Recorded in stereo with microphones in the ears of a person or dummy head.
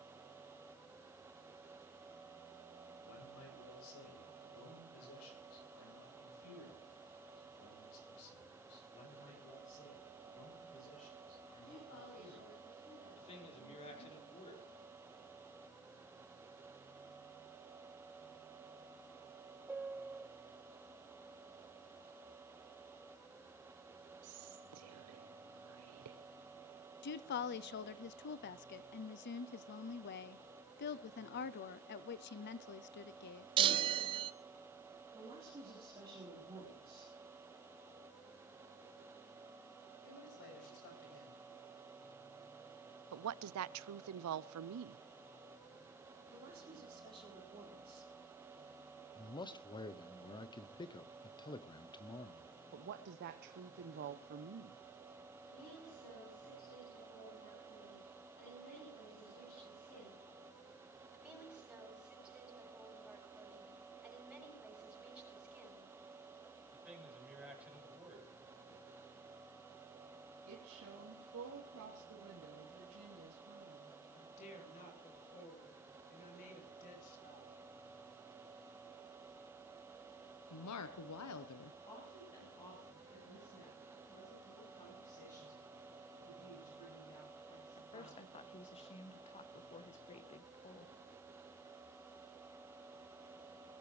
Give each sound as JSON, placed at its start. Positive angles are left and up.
{"t": 3.0, "sound": "a man speaking", "side_deg": 80, "distance_m": 7.0}
{"t": 8.9, "sound": "a man speaking", "side_deg": 35, "distance_m": 7.0}
{"t": 11.6, "sound": "a woman speaking", "side_deg": 60, "distance_m": 8.5}
{"t": 13.2, "sound": "a man speaking", "side_deg": 30, "distance_m": 4.5}
{"t": 19.7, "sound": "a piano", "side_deg": -10, "distance_m": 0.8}
{"t": 24.2, "sound": "whispering", "side_deg": -80, "distance_m": 0.9}
{"t": 27.0, "sound": "a woman speaking", "side_deg": 55, "distance_m": 0.5}
{"t": 33.6, "sound": "a chime", "side_deg": -25, "distance_m": 0.9}
{"t": 35.1, "sound": "a woman speaking", "side_deg": -20, "distance_m": 3.5}
{"t": 40.0, "sound": "a man speaking", "side_deg": 60, "distance_m": 6.5}
{"t": 43.1, "sound": "a woman speaking", "side_deg": -80, "distance_m": 0.5}
{"t": 46.3, "sound": "a woman speaking", "side_deg": -25, "distance_m": 5.0}
{"t": 49.1, "sound": "a man speaking", "side_deg": 25, "distance_m": 0.8}
{"t": 52.7, "sound": "a woman speaking", "side_deg": -50, "distance_m": 0.7}
{"t": 55.5, "sound": "a woman speaking", "side_deg": 75, "distance_m": 9.5}
{"t": 61.1, "sound": "a woman speaking", "side_deg": -5, "distance_m": 7.5}
{"t": 66.7, "sound": "a man speaking", "side_deg": -5, "distance_m": 6.0}
{"t": 70.5, "sound": "a woman speaking", "side_deg": -80, "distance_m": 3.0}
{"t": 74.1, "sound": "a woman speaking", "side_deg": 40, "distance_m": 3.0}
{"t": 80.5, "sound": "a woman speaking", "side_deg": 85, "distance_m": 0.9}
{"t": 81.8, "sound": "a woman speaking", "side_deg": 35, "distance_m": 9.0}
{"t": 87.8, "sound": "a woman speaking", "side_deg": 30, "distance_m": 1.0}